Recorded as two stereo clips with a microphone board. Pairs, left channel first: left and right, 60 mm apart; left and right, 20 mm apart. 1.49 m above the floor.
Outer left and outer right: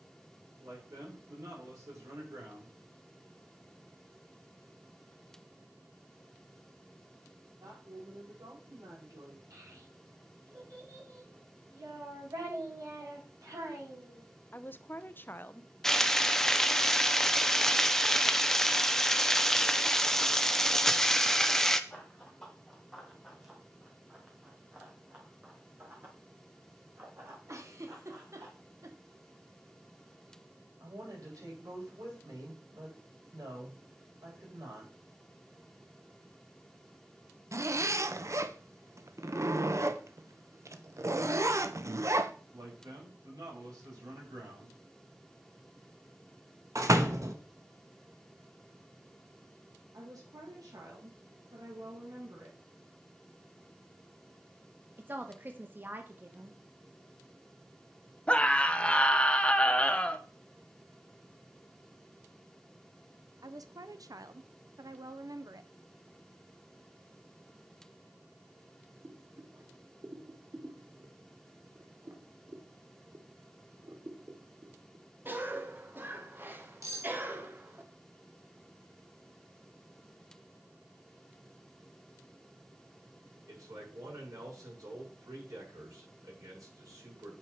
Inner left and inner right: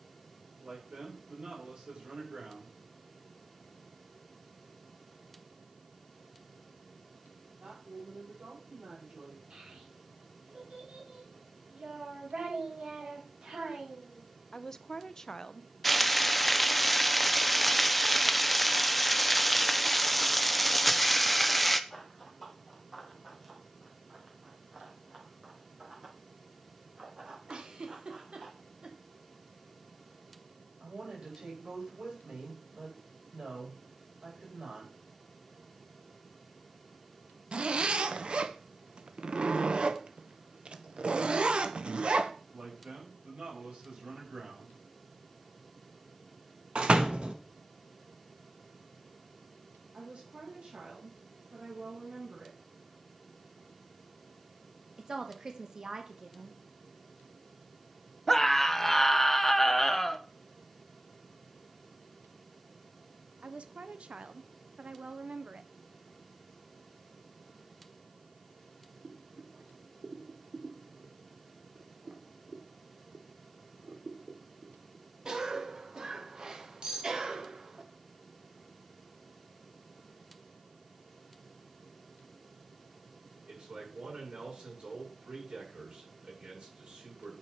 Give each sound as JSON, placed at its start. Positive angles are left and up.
{"t": 0.6, "sound": "a man speaking", "side_deg": -65, "distance_m": 5.0}
{"t": 7.6, "sound": "a woman speaking", "side_deg": -80, "distance_m": 5.5}
{"t": 9.5, "sound": "a child speaking", "side_deg": -75, "distance_m": 6.5}
{"t": 14.5, "sound": "a woman speaking", "side_deg": 30, "distance_m": 0.6}
{"t": 15.8, "sound": "frying", "side_deg": 5, "distance_m": 0.6}
{"t": 21.9, "sound": "running footsteps", "side_deg": 10, "distance_m": 3.0}
{"t": 27.5, "sound": "a giggle", "side_deg": -55, "distance_m": 1.4}
{"t": 30.8, "sound": "a woman speaking", "side_deg": -75, "distance_m": 6.5}
{"t": 37.5, "sound": "a zipper", "side_deg": -55, "distance_m": 0.7}
{"t": 42.5, "sound": "a man speaking", "side_deg": -85, "distance_m": 5.0}
{"t": 46.8, "sound": "a door slam", "side_deg": -60, "distance_m": 1.2}
{"t": 49.9, "sound": "a woman speaking", "side_deg": -75, "distance_m": 2.0}
{"t": 55.0, "sound": "a woman speaking", "side_deg": -30, "distance_m": 1.2}
{"t": 58.3, "sound": "a scream", "side_deg": 15, "distance_m": 0.9}
{"t": 63.4, "sound": "a woman speaking", "side_deg": -80, "distance_m": 0.7}
{"t": 69.0, "sound": "boiling", "side_deg": -55, "distance_m": 1.6}
{"t": 75.2, "sound": "a cough", "side_deg": -35, "distance_m": 1.5}
{"t": 76.8, "sound": "cutlery clinking", "side_deg": -60, "distance_m": 2.5}
{"t": 83.5, "sound": "a man speaking", "side_deg": -75, "distance_m": 6.5}